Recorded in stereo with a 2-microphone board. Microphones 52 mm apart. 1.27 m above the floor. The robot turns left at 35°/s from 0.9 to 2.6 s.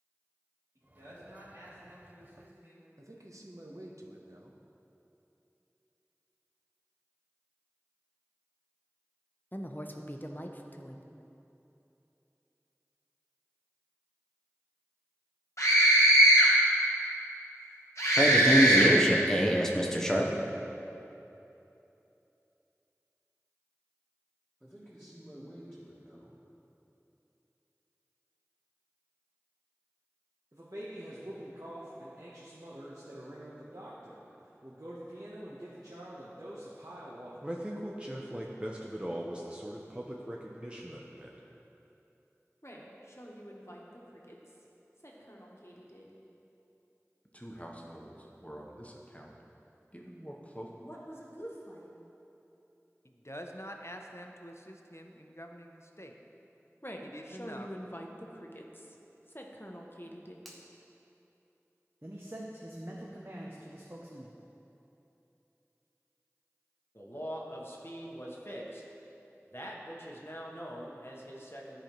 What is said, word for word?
I think I see my way to it now. Then the horse would be delightful to him. Quite a dangerous leadership, eh? Asked Mister Sharp. I think I see my way to it now. If a baby has whooping cough and an anxious mother, instead of ringing up the doctor, we'll go to the piano and give the child a dose of Hiawatha. But I think what Jeff liked best of it all was the sort of public recognition that it meant. Ready. Shall you invite the crickets? Said Colonel Katydid. The two house nobles were on this account even more close. What was a goose like? He does not ask them to assist him in governing the state. Ready. Shall enough. You invite the crickets? Said Colonel Katydid. Then he sent his mental commands to the spokesman. The law of speed was fixed, that which is now known as his second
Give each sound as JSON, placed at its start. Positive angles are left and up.
{"t": 0.8, "sound": "a man speaking", "azimuth_deg": -80, "distance_m": 2.5}
{"t": 3.0, "sound": "a man speaking", "side_deg": -80, "distance_m": 0.8}
{"t": 9.5, "sound": "a woman speaking", "side_deg": 35, "distance_m": 0.5}
{"t": 15.6, "sound": "a scream", "side_deg": 60, "distance_m": 0.8}
{"t": 18.2, "sound": "a man speaking", "side_deg": 10, "distance_m": 0.7}
{"t": 24.6, "sound": "a man speaking", "side_deg": 5, "distance_m": 1.5}
{"t": 30.5, "sound": "a man speaking", "side_deg": -85, "distance_m": 0.9}
{"t": 37.4, "sound": "a man speaking", "side_deg": -20, "distance_m": 0.5}
{"t": 42.6, "sound": "a woman speaking", "side_deg": 60, "distance_m": 1.0}
{"t": 47.2, "sound": "a man speaking", "side_deg": 25, "distance_m": 0.8}
{"t": 50.8, "sound": "a woman speaking", "side_deg": 50, "distance_m": 0.8}
{"t": 53.0, "sound": "a man speaking", "side_deg": 55, "distance_m": 0.5}
{"t": 56.8, "sound": "a woman speaking", "side_deg": 40, "distance_m": 0.7}
{"t": 60.5, "sound": "a finger snap", "side_deg": 0, "distance_m": 0.8}
{"t": 62.0, "sound": "a man speaking", "side_deg": -45, "distance_m": 0.6}
{"t": 67.0, "sound": "a man speaking", "side_deg": 50, "distance_m": 1.0}